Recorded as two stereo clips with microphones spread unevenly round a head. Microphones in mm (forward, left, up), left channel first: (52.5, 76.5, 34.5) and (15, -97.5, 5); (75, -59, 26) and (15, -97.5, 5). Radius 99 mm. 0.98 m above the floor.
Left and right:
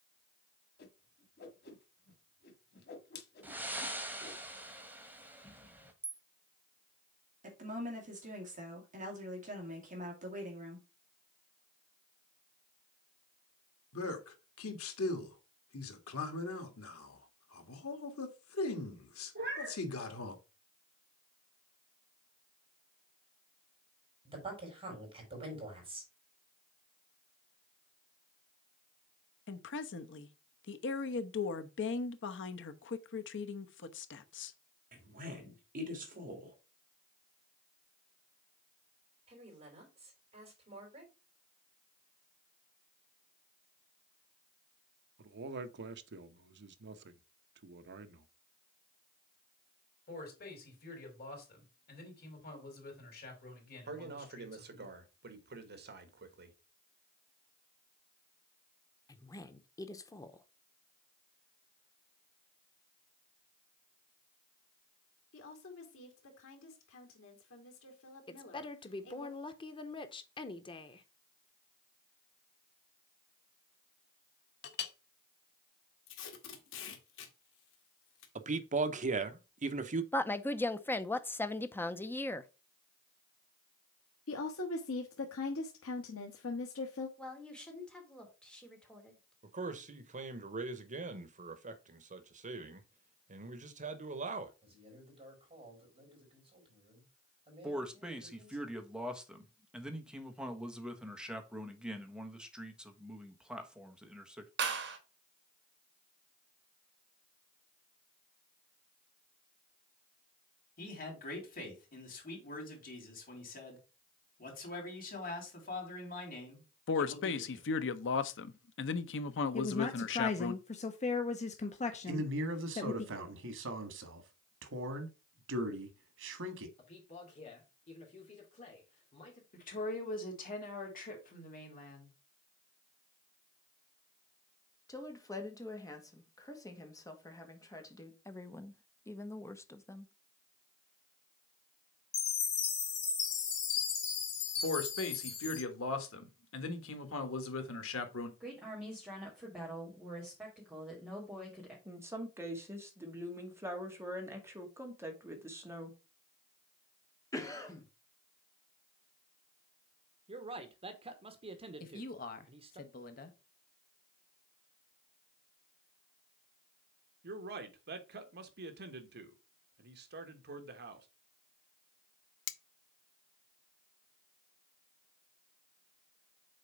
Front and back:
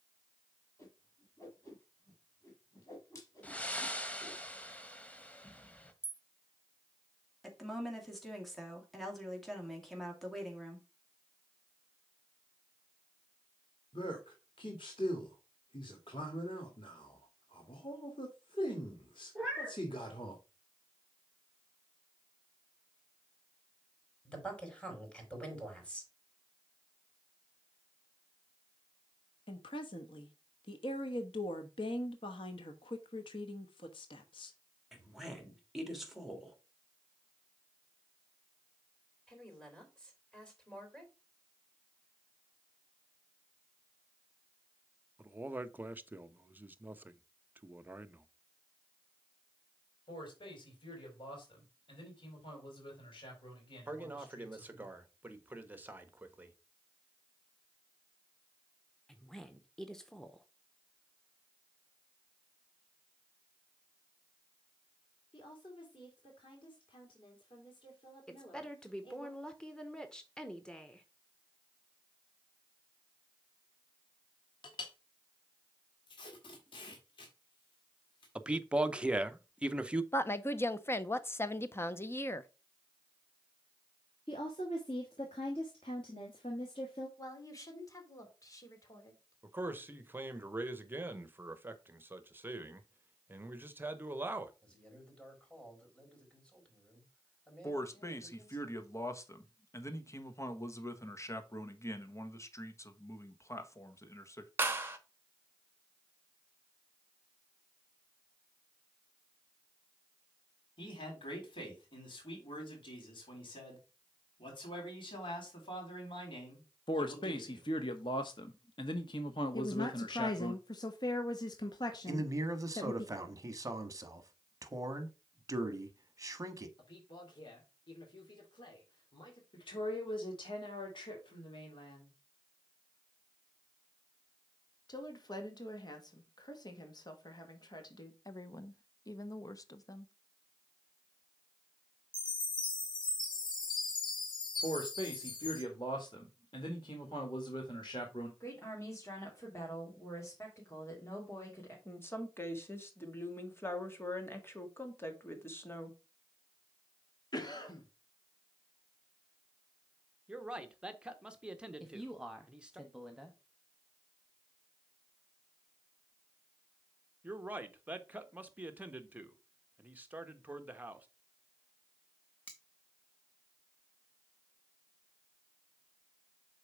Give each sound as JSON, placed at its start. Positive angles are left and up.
{"t": 0.8, "sound": "a whoosh", "azimuth_deg": 80, "distance_m": 1.4}
{"t": 3.4, "sound": "breathing", "azimuth_deg": -15, "distance_m": 1.1}
{"t": 6.0, "sound": "a rattle", "azimuth_deg": -25, "distance_m": 1.4}
{"t": 7.4, "sound": "a woman speaking", "azimuth_deg": -60, "distance_m": 2.5}
{"t": 13.9, "sound": "a man speaking", "azimuth_deg": 85, "distance_m": 1.7}
{"t": 19.4, "sound": "a cat meowing", "azimuth_deg": -70, "distance_m": 3.5}
{"t": 24.2, "sound": "a man speaking", "azimuth_deg": -45, "distance_m": 4.5}
{"t": 29.5, "sound": "a woman speaking", "azimuth_deg": 60, "distance_m": 0.9}
{"t": 34.9, "sound": "a woman speaking", "azimuth_deg": -60, "distance_m": 3.0}
{"t": 39.3, "sound": "a woman speaking", "azimuth_deg": -45, "distance_m": 4.5}
{"t": 45.2, "sound": "a man speaking", "azimuth_deg": -85, "distance_m": 0.8}
{"t": 50.1, "sound": "a man speaking", "azimuth_deg": 45, "distance_m": 4.0}
{"t": 53.9, "sound": "a man speaking", "azimuth_deg": -90, "distance_m": 1.5}
{"t": 59.1, "sound": "a woman speaking", "azimuth_deg": 145, "distance_m": 0.7}
{"t": 65.3, "sound": "a woman speaking", "azimuth_deg": 75, "distance_m": 2.5}
{"t": 68.3, "sound": "a woman speaking", "azimuth_deg": 130, "distance_m": 0.8}
{"t": 74.6, "sound": "a clink", "azimuth_deg": 55, "distance_m": 0.9}
{"t": 76.1, "sound": "tape being pulled", "azimuth_deg": 70, "distance_m": 1.7}
{"t": 78.3, "sound": "a man speaking", "azimuth_deg": -90, "distance_m": 0.8}
{"t": 80.1, "sound": "a woman speaking", "azimuth_deg": -5, "distance_m": 0.6}
{"t": 84.3, "sound": "a woman speaking", "azimuth_deg": 75, "distance_m": 1.1}
{"t": 87.2, "sound": "a woman speaking", "azimuth_deg": -10, "distance_m": 3.0}
{"t": 89.4, "sound": "a man speaking", "azimuth_deg": -115, "distance_m": 1.0}
{"t": 94.6, "sound": "a man speaking", "azimuth_deg": -40, "distance_m": 4.5}
{"t": 97.6, "sound": "a man speaking", "azimuth_deg": -20, "distance_m": 1.3}
{"t": 104.6, "sound": "a clap", "azimuth_deg": -90, "distance_m": 1.6}
{"t": 110.8, "sound": "a man speaking", "azimuth_deg": 35, "distance_m": 4.0}
{"t": 116.9, "sound": "a man speaking", "azimuth_deg": 70, "distance_m": 0.8}
{"t": 119.5, "sound": "a woman speaking", "azimuth_deg": 35, "distance_m": 0.8}
{"t": 122.1, "sound": "a man speaking", "azimuth_deg": -105, "distance_m": 1.5}
{"t": 126.8, "sound": "a man speaking", "azimuth_deg": 25, "distance_m": 2.5}
{"t": 129.5, "sound": "a woman speaking", "azimuth_deg": 35, "distance_m": 3.5}
{"t": 134.9, "sound": "a woman speaking", "azimuth_deg": 5, "distance_m": 1.9}
{"t": 138.2, "sound": "a woman speaking", "azimuth_deg": 0, "distance_m": 0.9}
{"t": 142.1, "sound": "a chime", "azimuth_deg": 50, "distance_m": 3.0}
{"t": 144.6, "sound": "a man speaking", "azimuth_deg": 90, "distance_m": 1.6}
{"t": 148.4, "sound": "a woman speaking", "azimuth_deg": -20, "distance_m": 2.5}
{"t": 151.8, "sound": "a woman speaking", "azimuth_deg": -30, "distance_m": 2.0}
{"t": 157.3, "sound": "a cough", "azimuth_deg": 5, "distance_m": 2.5}
{"t": 160.3, "sound": "a man speaking", "azimuth_deg": -100, "distance_m": 1.0}
{"t": 161.8, "sound": "a man speaking", "azimuth_deg": 130, "distance_m": 0.9}
{"t": 167.2, "sound": "a man speaking", "azimuth_deg": -85, "distance_m": 1.2}
{"t": 172.5, "sound": "cutlery clinking", "azimuth_deg": 110, "distance_m": 0.5}